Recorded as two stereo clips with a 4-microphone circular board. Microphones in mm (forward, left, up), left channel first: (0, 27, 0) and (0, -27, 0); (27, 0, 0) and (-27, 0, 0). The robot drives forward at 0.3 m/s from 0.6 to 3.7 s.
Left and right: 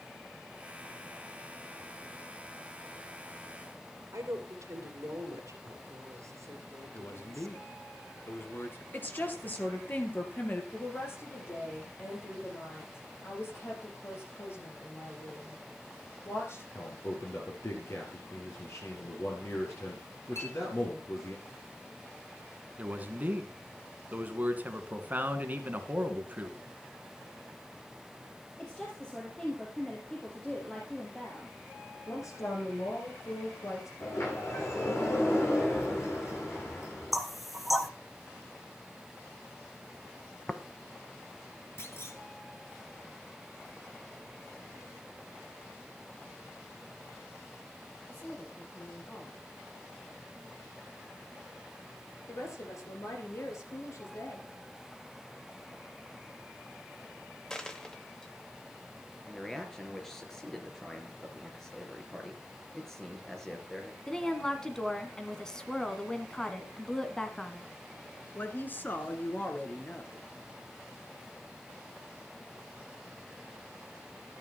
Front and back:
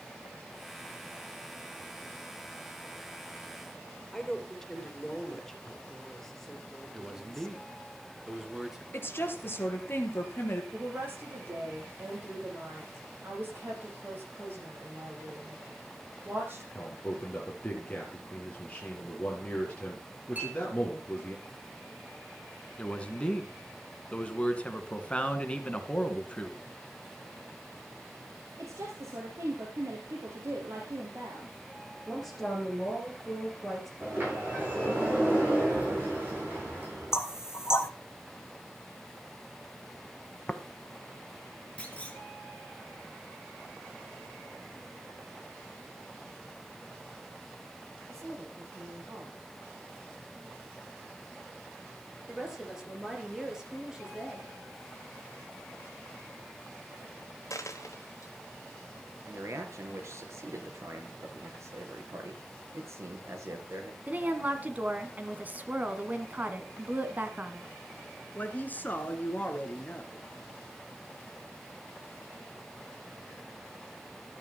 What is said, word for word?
I don't pretend to know much about the It wasn't deep. It was words. It's just the sort of thing for Primitive. For the rest of the day and through the night, I was kept a close prisoner in my room. Watched. Hal opened up a big gap between his machine and the one nearest him, which at that moment was the. There was indeed. Those words have a profound and even a horrible truth. It's just the sort of thing for primitive people to do, like you and Val. Once down the long, full flight. The rest of us were mighty near as foolish as they. In the reaction which succeeded the triumph of the anti-slavery party, it seemed as if there had... Then he unlocked a door, and with a swirl the wind caught it and blew it back on it. What he saw you already know.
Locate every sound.
4.1 s a woman speaking: 85° right, 3.5 m
6.9 s a man speaking: 95° left, 2 m
8.9 s a woman speaking: 40° left, 3 m
10.7 s a woman speaking: 130° left, 7.5 m
16.7 s a man speaking: 65° left, 3.5 m
20.4 s a clink: 120° left, 4 m
22.8 s a man speaking: 55° right, 2 m
28.6 s a woman speaking: 165° left, 3 m
32.1 s a woman speaking: 100° left, 6 m
34.0 s a sliding door: 125° left, 7.5 m
37.1 s knocking: straight ahead, 1.5 m
40.5 s tapping: 45° left, 1.1 m
41.8 s a clunk: 60° left, 3 m
48.1 s a woman speaking: 145° left, 8 m
52.3 s a woman speaking: 100° left, 4 m
57.5 s a dropped coin: 15° left, 1.6 m
59.3 s a man speaking: 170° left, 3.5 m
64.1 s a woman speaking: 160° left, 1.6 m
68.3 s a woman speaking: 45° left, 1.9 m